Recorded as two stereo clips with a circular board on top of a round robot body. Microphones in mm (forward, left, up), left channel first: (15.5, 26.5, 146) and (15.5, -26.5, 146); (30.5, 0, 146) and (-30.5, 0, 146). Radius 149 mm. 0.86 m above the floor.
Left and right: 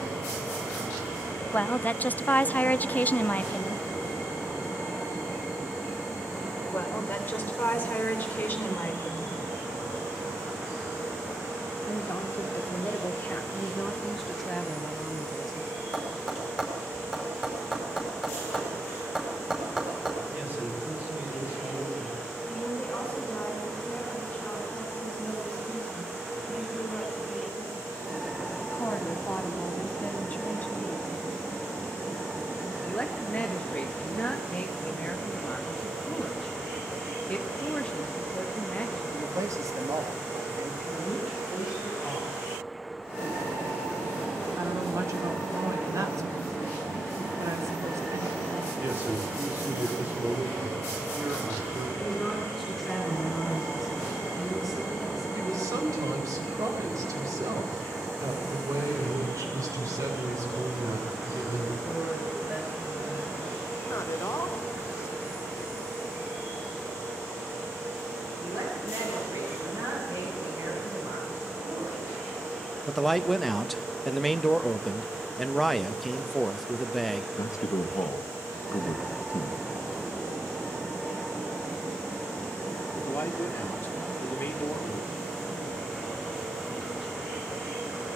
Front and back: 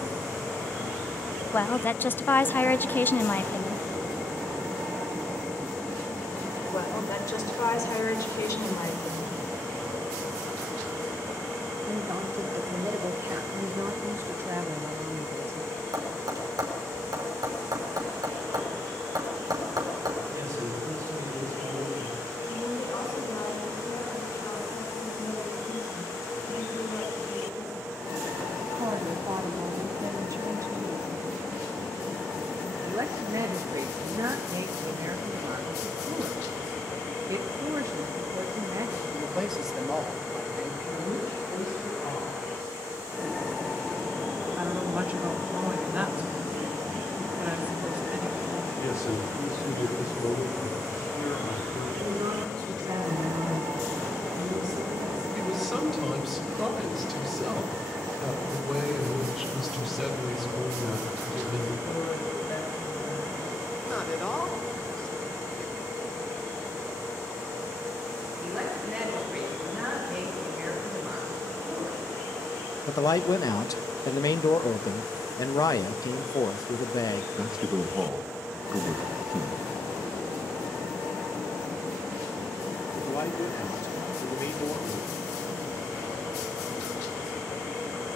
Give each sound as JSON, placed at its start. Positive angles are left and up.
{"t": 1.5, "sound": "a woman speaking", "azimuth_deg": 45, "distance_m": 0.7}
{"t": 6.7, "sound": "a woman speaking", "azimuth_deg": 30, "distance_m": 4.0}
{"t": 11.9, "sound": "a woman speaking", "azimuth_deg": 145, "distance_m": 1.6}
{"t": 13.5, "sound": "a woman speaking", "azimuth_deg": 175, "distance_m": 1.0}
{"t": 15.9, "sound": "tapping", "azimuth_deg": -165, "distance_m": 5.5}
{"t": 20.3, "sound": "a man speaking", "azimuth_deg": -145, "distance_m": 5.5}
{"t": 22.5, "sound": "a woman speaking", "azimuth_deg": 20, "distance_m": 9.0}
{"t": 28.6, "sound": "a woman speaking", "azimuth_deg": 160, "distance_m": 2.0}
{"t": 32.8, "sound": "a man speaking", "azimuth_deg": 160, "distance_m": 1.5}
{"t": 39.1, "sound": "a man speaking", "azimuth_deg": -95, "distance_m": 1.9}
{"t": 40.9, "sound": "a woman speaking", "azimuth_deg": -15, "distance_m": 6.0}
{"t": 44.6, "sound": "a woman speaking", "azimuth_deg": -115, "distance_m": 2.5}
{"t": 48.8, "sound": "a man speaking", "azimuth_deg": -35, "distance_m": 4.0}
{"t": 52.0, "sound": "a woman speaking", "azimuth_deg": 180, "distance_m": 4.5}
{"t": 55.3, "sound": "a woman speaking", "azimuth_deg": -90, "distance_m": 4.5}
{"t": 61.8, "sound": "a woman speaking", "azimuth_deg": -25, "distance_m": 6.5}
{"t": 63.8, "sound": "a man speaking", "azimuth_deg": 75, "distance_m": 1.7}
{"t": 68.4, "sound": "a man speaking", "azimuth_deg": -95, "distance_m": 9.0}
{"t": 72.9, "sound": "a man speaking", "azimuth_deg": 0, "distance_m": 1.0}
{"t": 77.4, "sound": "a man speaking", "azimuth_deg": 100, "distance_m": 1.1}
{"t": 82.9, "sound": "a man speaking", "azimuth_deg": 35, "distance_m": 3.0}